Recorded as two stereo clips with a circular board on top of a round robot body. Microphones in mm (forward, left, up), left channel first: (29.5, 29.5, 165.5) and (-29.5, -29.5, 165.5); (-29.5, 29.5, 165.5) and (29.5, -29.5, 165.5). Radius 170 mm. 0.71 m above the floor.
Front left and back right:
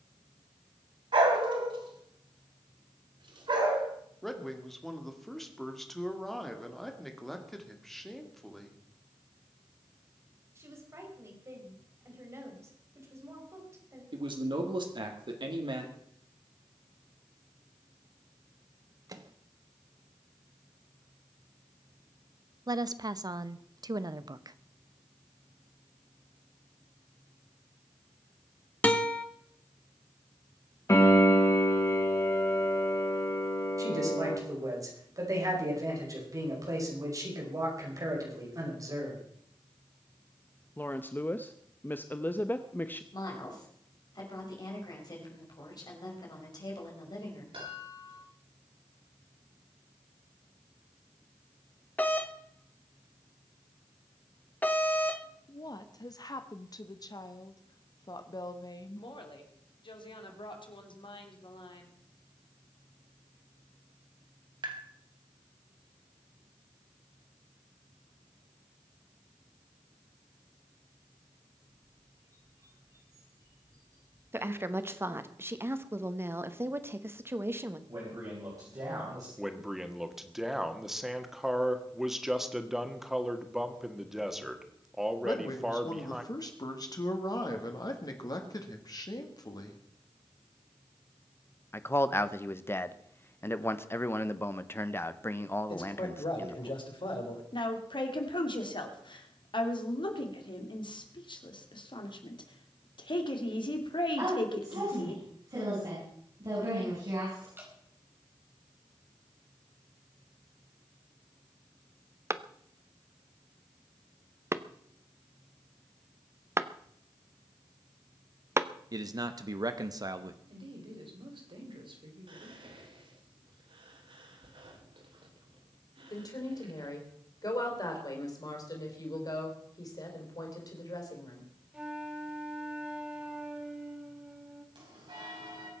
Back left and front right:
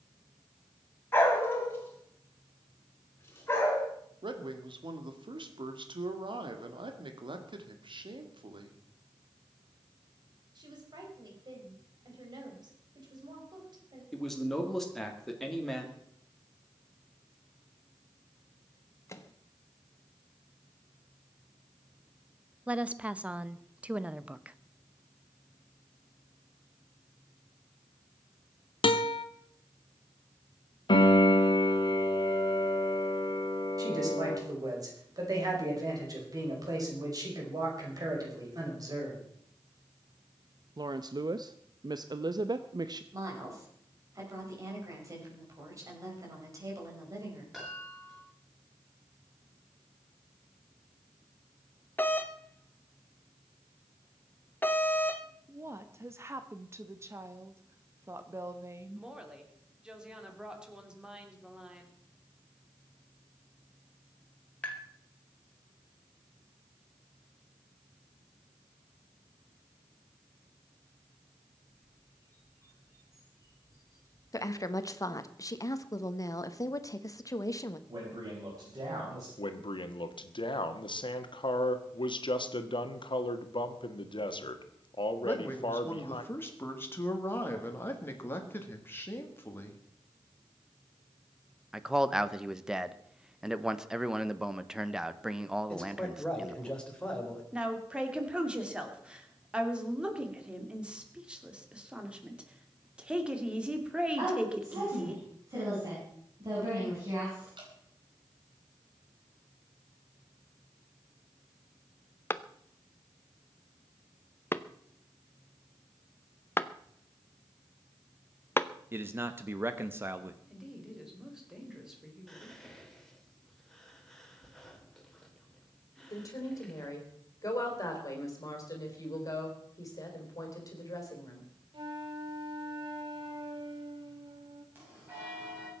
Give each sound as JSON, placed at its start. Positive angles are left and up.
{"t": 1.1, "sound": "a dog barking", "azimuth_deg": -160, "distance_m": 1.8}
{"t": 4.2, "sound": "a man speaking", "azimuth_deg": -40, "distance_m": 2.0}
{"t": 10.6, "sound": "a woman speaking", "azimuth_deg": -75, "distance_m": 4.5}
{"t": 14.1, "sound": "a man speaking", "azimuth_deg": -140, "distance_m": 2.0}
{"t": 19.1, "sound": "a microwave", "azimuth_deg": -170, "distance_m": 1.4}
{"t": 22.7, "sound": "a woman speaking", "azimuth_deg": -115, "distance_m": 0.9}
{"t": 28.8, "sound": "a guitar", "azimuth_deg": 120, "distance_m": 1.1}
{"t": 30.9, "sound": "a piano", "azimuth_deg": 100, "distance_m": 2.0}
{"t": 33.8, "sound": "a man speaking", "azimuth_deg": -85, "distance_m": 5.5}
{"t": 40.8, "sound": "a woman speaking", "azimuth_deg": -20, "distance_m": 0.8}
{"t": 43.1, "sound": "a woman speaking", "azimuth_deg": 5, "distance_m": 5.5}
{"t": 47.5, "sound": "a chime", "azimuth_deg": -130, "distance_m": 9.0}
{"t": 52.0, "sound": "a doorbell", "azimuth_deg": 95, "distance_m": 1.4}
{"t": 55.5, "sound": "a woman speaking", "azimuth_deg": 10, "distance_m": 1.2}
{"t": 59.0, "sound": "a woman speaking", "azimuth_deg": 35, "distance_m": 3.0}
{"t": 64.6, "sound": "tapping", "azimuth_deg": -150, "distance_m": 3.0}
{"t": 71.6, "sound": "a bird", "azimuth_deg": -95, "distance_m": 8.5}
{"t": 74.3, "sound": "a woman speaking", "azimuth_deg": 170, "distance_m": 1.4}
{"t": 77.9, "sound": "a man speaking", "azimuth_deg": -85, "distance_m": 5.0}
{"t": 79.4, "sound": "a man speaking", "azimuth_deg": 140, "distance_m": 1.7}
{"t": 85.2, "sound": "a man speaking", "azimuth_deg": 75, "distance_m": 1.9}
{"t": 91.7, "sound": "a man speaking", "azimuth_deg": 30, "distance_m": 1.2}
{"t": 95.7, "sound": "a man speaking", "azimuth_deg": 55, "distance_m": 4.0}
{"t": 97.5, "sound": "a woman speaking", "azimuth_deg": 35, "distance_m": 2.5}
{"t": 104.2, "sound": "a woman speaking", "azimuth_deg": -95, "distance_m": 7.0}
{"t": 107.6, "sound": "dripping", "azimuth_deg": -70, "distance_m": 4.5}
{"t": 112.3, "sound": "a clap", "azimuth_deg": -175, "distance_m": 1.0}
{"t": 118.9, "sound": "a man speaking", "azimuth_deg": -100, "distance_m": 1.0}
{"t": 120.5, "sound": "a woman speaking", "azimuth_deg": -125, "distance_m": 4.5}
{"t": 122.3, "sound": "whispering", "azimuth_deg": -140, "distance_m": 3.5}
{"t": 126.1, "sound": "a woman speaking", "azimuth_deg": 90, "distance_m": 4.0}
{"t": 131.7, "sound": "a flute", "azimuth_deg": -55, "distance_m": 2.5}
{"t": 134.8, "sound": "a bell", "azimuth_deg": -110, "distance_m": 7.0}